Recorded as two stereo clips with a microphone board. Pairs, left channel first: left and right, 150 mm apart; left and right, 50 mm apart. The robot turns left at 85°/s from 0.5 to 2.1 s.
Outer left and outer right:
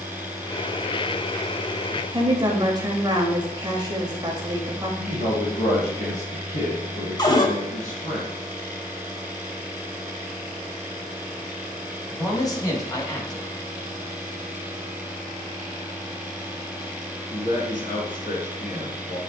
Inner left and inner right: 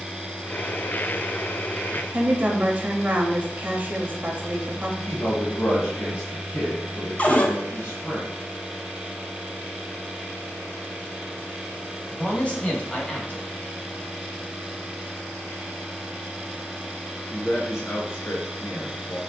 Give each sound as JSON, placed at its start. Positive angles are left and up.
{"t": 2.1, "sound": "a woman speaking", "side_deg": -30, "distance_m": 1.1}
{"t": 5.0, "sound": "a man speaking", "side_deg": 55, "distance_m": 3.0}
{"t": 7.2, "sound": "a cupboard door", "side_deg": 30, "distance_m": 1.1}
{"t": 12.1, "sound": "a man speaking", "side_deg": 25, "distance_m": 1.9}
{"t": 17.3, "sound": "a man speaking", "side_deg": 60, "distance_m": 3.5}